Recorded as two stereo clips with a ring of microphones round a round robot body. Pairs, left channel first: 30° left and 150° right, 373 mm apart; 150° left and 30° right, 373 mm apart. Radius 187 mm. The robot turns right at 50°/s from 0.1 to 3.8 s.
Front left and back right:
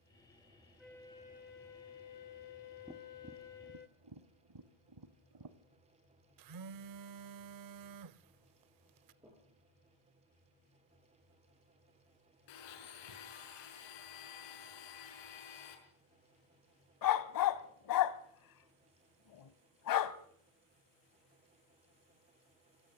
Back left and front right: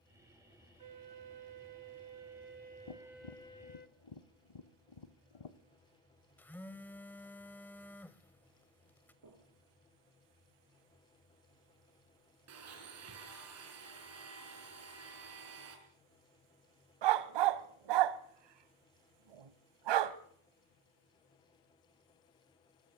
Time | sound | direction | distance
0.8 | a flute | 60° right | 0.8 m
2.9 | tapping | 125° left | 0.9 m
6.4 | a phone buzzing | 125° right | 0.6 m
9.2 | knocking | 70° right | 6 m
12.5 | a blender | 20° left | 5 m
17.0 | a dog barking | 10° right | 0.9 m